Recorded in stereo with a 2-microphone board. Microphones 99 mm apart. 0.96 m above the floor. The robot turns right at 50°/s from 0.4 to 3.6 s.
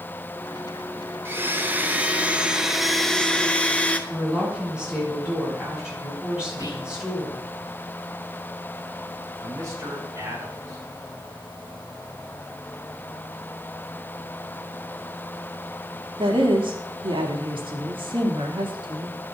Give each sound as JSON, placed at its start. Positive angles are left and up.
{"t": 1.2, "sound": "a blender", "side_deg": -25, "distance_m": 0.9}
{"t": 4.1, "sound": "a woman speaking", "side_deg": -10, "distance_m": 6.5}
{"t": 6.6, "sound": "whispering", "side_deg": -40, "distance_m": 4.5}
{"t": 9.4, "sound": "a man speaking", "side_deg": -35, "distance_m": 6.5}
{"t": 16.2, "sound": "a woman speaking", "side_deg": -65, "distance_m": 1.7}